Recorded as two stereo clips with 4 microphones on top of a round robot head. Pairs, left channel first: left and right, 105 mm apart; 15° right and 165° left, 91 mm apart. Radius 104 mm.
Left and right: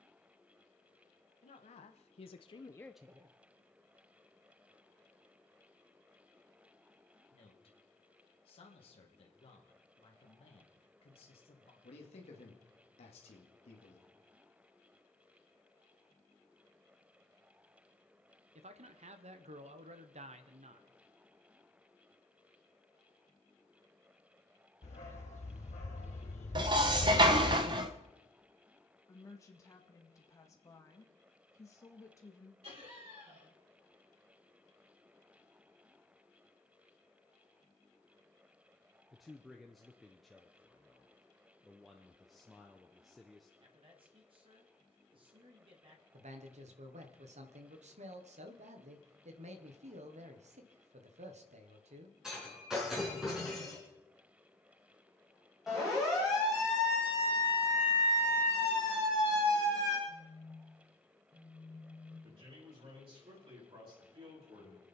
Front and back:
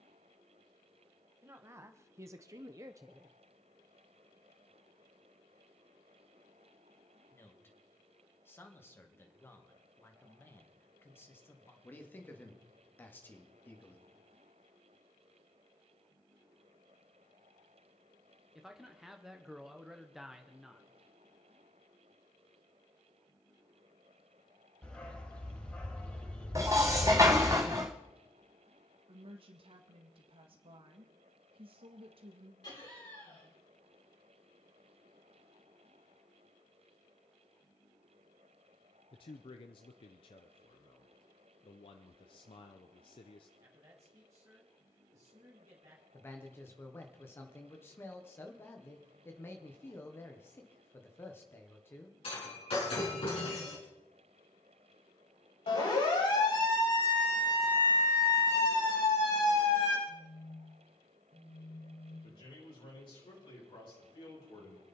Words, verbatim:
Do not laugh. He is extremely irritated. Note: some assert that God, like a man, consists of bodies. What do you think of him? Asked he, eagerly. If I cannot have that girl, I would rather die than not. A merchant happening to pass by, he sold it to the... The two brigands looked at each other for a moment, the one with a smile of lascivious... After that speech, sir, the sooner you get back... The bandages were wet with something which smelled so badly it made me feel very sick for the first day or two. The Jenny was running swiftly across the field toward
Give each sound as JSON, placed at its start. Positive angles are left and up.
{"t": 1.4, "sound": "a woman speaking", "azimuth_deg": 105, "distance_m": 1.5}
{"t": 7.3, "sound": "a man speaking", "azimuth_deg": 50, "distance_m": 2.5}
{"t": 11.8, "sound": "a man speaking", "azimuth_deg": 55, "distance_m": 2.5}
{"t": 18.6, "sound": "a man speaking", "azimuth_deg": -105, "distance_m": 1.2}
{"t": 24.8, "sound": "a dog barking", "azimuth_deg": 60, "distance_m": 3.5}
{"t": 26.6, "sound": "dishes clattering", "azimuth_deg": -125, "distance_m": 0.8}
{"t": 29.1, "sound": "a woman speaking", "azimuth_deg": 150, "distance_m": 1.7}
{"t": 32.6, "sound": "laughter", "azimuth_deg": -55, "distance_m": 7.5}
{"t": 39.1, "sound": "a man speaking", "azimuth_deg": 0, "distance_m": 0.6}
{"t": 43.6, "sound": "a man speaking", "azimuth_deg": -130, "distance_m": 2.5}
{"t": 46.1, "sound": "a man speaking", "azimuth_deg": -80, "distance_m": 1.6}
{"t": 52.2, "sound": "breaking glass", "azimuth_deg": -5, "distance_m": 6.0}
{"t": 55.7, "sound": "a siren", "azimuth_deg": -5, "distance_m": 8.5}
{"t": 60.1, "sound": "a phone buzzing", "azimuth_deg": -5, "distance_m": 6.0}
{"t": 62.2, "sound": "a man speaking", "azimuth_deg": -45, "distance_m": 8.5}